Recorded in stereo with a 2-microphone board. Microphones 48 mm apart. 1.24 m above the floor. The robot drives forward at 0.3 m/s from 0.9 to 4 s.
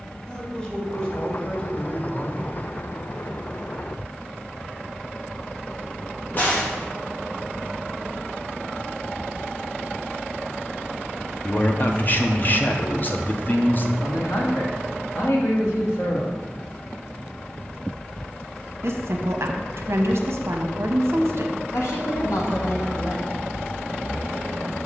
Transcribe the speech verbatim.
You are about to show me shadows of the things. On the contrary, I agree with you thoroughly. This simple act renders the spinal cord insensitive. I should put them up with my own leg.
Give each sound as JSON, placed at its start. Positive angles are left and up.
{"t": 0.3, "sound": "a man speaking", "side_deg": 20, "distance_m": 2.0}
{"t": 6.3, "sound": "a crack", "side_deg": 40, "distance_m": 1.8}
{"t": 11.4, "sound": "a man speaking", "side_deg": 40, "distance_m": 0.7}
{"t": 14.0, "sound": "a man speaking", "side_deg": 75, "distance_m": 1.7}
{"t": 18.8, "sound": "a woman speaking", "side_deg": -60, "distance_m": 1.0}
{"t": 21.7, "sound": "a woman speaking", "side_deg": 75, "distance_m": 1.2}